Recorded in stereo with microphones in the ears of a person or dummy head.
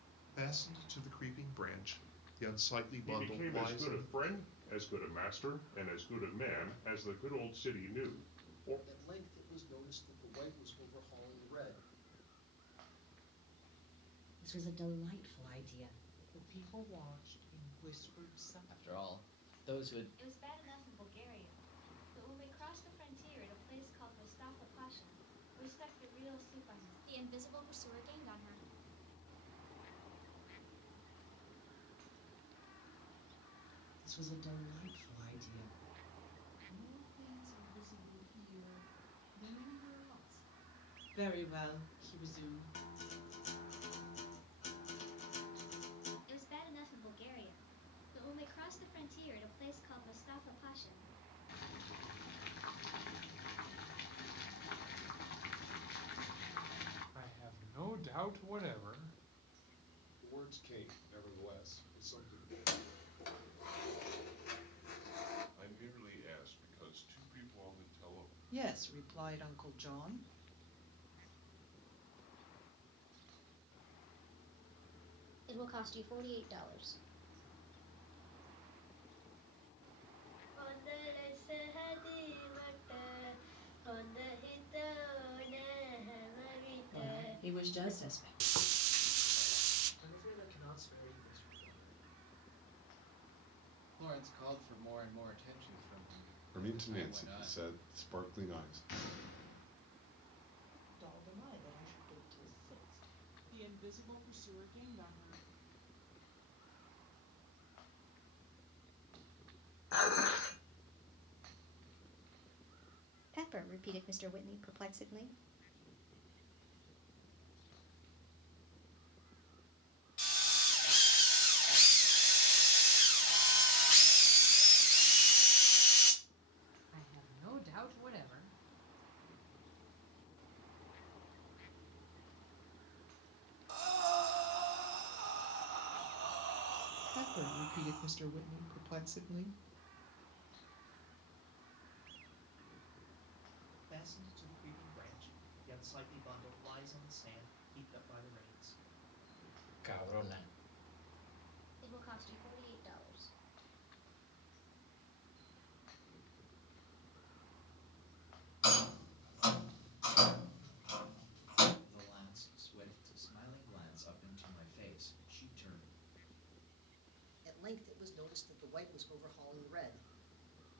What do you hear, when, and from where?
0.4 s a man speaking: 55° left (ahead or behind), 1.3 m; by 4.1 s 5° left (ahead or behind), 1.1 m
3.1 s a man speaking: 25° left (ahead or behind), 0.9 m
8.9 s a man speaking: 75° left (ahead or behind), 2 m
14.4 s a woman speaking: 5° left (ahead or behind), 0.9 m
16.3 s a woman speaking: 20° left (ahead or behind), 1.2 m
18.7 s a man speaking: 25° left (ahead or behind), 0.9 m
20.2 s a woman speaking: 10° left (ahead or behind), 2.5 m
27.1 s a woman speaking: 85° right, 1.1 m
34.0 s a woman speaking: 80° left, 2.5 m
36.7 s a woman speaking: 30° right (ahead or behind), 1.1 m
41.2 s a woman speaking: 60° left (ahead or behind), 1.9 m
42.7 s a guitar: 35° left (ahead or behind), 0.7 m
46.3 s a woman speaking: 55° left (ahead or behind), 0.8 m
51.5 s boiling: 45° left (ahead or behind), 0.7 m
57.1 s a man speaking: 20° right (ahead or behind), 0.9 m
60.2 s a man speaking: 75° left (ahead or behind), 2 m
62.5 s keys jangling: 50° left (ahead or behind), 0.8 m
65.6 s a man speaking: 10° right (ahead or behind), 1.7 m
68.5 s a woman speaking: 5° right (ahead or behind), 1.2 m
75.5 s a woman speaking: 20° right (ahead or behind), 1.1 m
80.6 s singing: 5° left (ahead or behind), 1.7 m
86.9 s a woman speaking: 80° left, 1.9 m
88.4 s frying: 75° right (ahead or behind), 0.7 m
90.0 s a man speaking: 75° left (ahead or behind), 2.5 m
94.0 s a man speaking: 75° right (ahead or behind), 1.1 m
96.5 s a man speaking: 5° right (ahead or behind), 1.1 m
98.9 s an explosion: 50° left (ahead or behind), 1.0 m
100.7 s a woman speaking: 15° right (ahead or behind), 1.7 m
103.5 s a woman speaking: 25° right (ahead or behind), 1.7 m
109.9 s dishes clattering: 70° left (ahead or behind), 1.1 m
113.3 s a woman speaking: 10° right (ahead or behind), 0.7 m
120.2 s a drill: 35° left (ahead or behind), 1.0 m
126.9 s a man speaking: 65° right (ahead or behind), 0.7 m
133.7 s breathing: 60° right (ahead or behind), 0.8 m
137.1 s a woman speaking: 30° right (ahead or behind), 0.8 m
143.9 s a man speaking: 25° right (ahead or behind), 1.3 m
149.8 s a man speaking: 65° left (ahead or behind), 1.2 m
151.8 s a woman speaking: 10° left (ahead or behind), 1.4 m
158.6 s a rattle: 65° left (ahead or behind), 3 m
161.8 s a man speaking: 55° left (ahead or behind), 1.2 m
167.4 s a man speaking: 70° right (ahead or behind), 1.3 m